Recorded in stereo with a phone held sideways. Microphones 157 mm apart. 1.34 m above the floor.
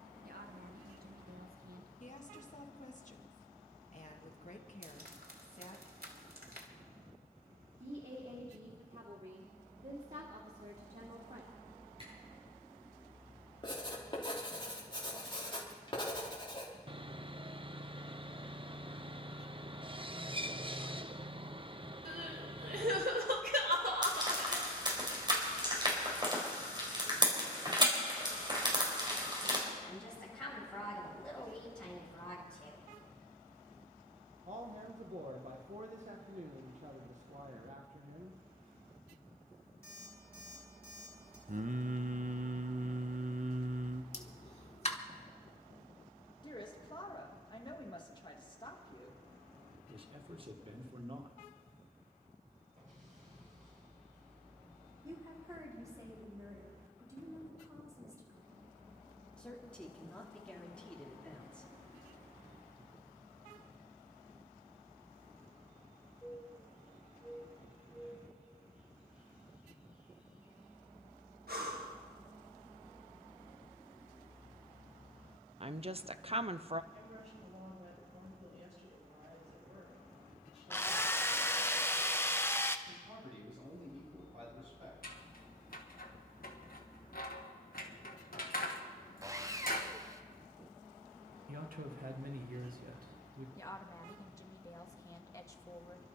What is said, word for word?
He asked herself questions, and with great care, said, D A A G Cavalry, then Staff Officer to General Front. Aboard by four this afternoon, shouted the squire after him. Mm. Dearest Clara, I know we mustn't try to stop you. His efforts have been for naught. You have heard you say the murder, but do you know the cause, Mister Cole? Certainty cannot be guaranteed in advance. I'm just a common fry. I'm rushing along like a cornfield yesterday where I was at work. His poverty was only equaled by the respect. He ought to have had many years yet. We... The automatic in Jimmy Dale's hand edged forward.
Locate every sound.
0.2 s a woman speaking: 70° right (ahead or behind), 1.1 m
2.0 s a woman speaking: 50° left (ahead or behind), 1.9 m
4.8 s frying: 75° right (ahead or behind), 2.5 m
7.8 s a woman speaking: 45° right (ahead or behind), 2 m
12.0 s a camera shutter: 35° right (ahead or behind), 8 m
13.6 s writing: 30° left (ahead or behind), 3 m
16.9 s sawing: 35° right (ahead or behind), 0.5 m
22.1 s crying: 70° right (ahead or behind), 2 m
24.0 s frying: 30° right (ahead or behind), 4 m
29.8 s a woman speaking: 5° left (ahead or behind), 8 m
34.5 s a man speaking: 50° right (ahead or behind), 1.2 m
39.8 s an alarm clock: 70° right (ahead or behind), 4 m
41.5 s singing: 55° right (ahead or behind), 0.7 m
44.1 s a pop: 45° left (ahead or behind), 1.2 m
46.4 s a woman speaking: 30° left (ahead or behind), 2 m
49.9 s a man speaking: 35° right (ahead or behind), 1.6 m
52.8 s an explosion: 55° right (ahead or behind), 6 m
55.0 s a woman speaking: 20° right (ahead or behind), 4 m
59.4 s a man speaking: 5° left (ahead or behind), 2.5 m
66.2 s a bird: 10° right (ahead or behind), 7 m
71.5 s breathing: 85° right, 1.7 m
75.6 s a woman speaking: 40° right (ahead or behind), 0.5 m
76.9 s a woman speaking: 45° right (ahead or behind), 8 m
80.7 s a drill: 15° left (ahead or behind), 0.6 m
82.9 s a man speaking: 45° right (ahead or behind), 8.5 m
85.0 s scissors: 65° left (ahead or behind), 1.5 m
89.2 s sawing: 20° right (ahead or behind), 0.8 m
91.5 s a man speaking: 65° right (ahead or behind), 1.5 m
93.6 s a woman speaking: 20° left (ahead or behind), 1.3 m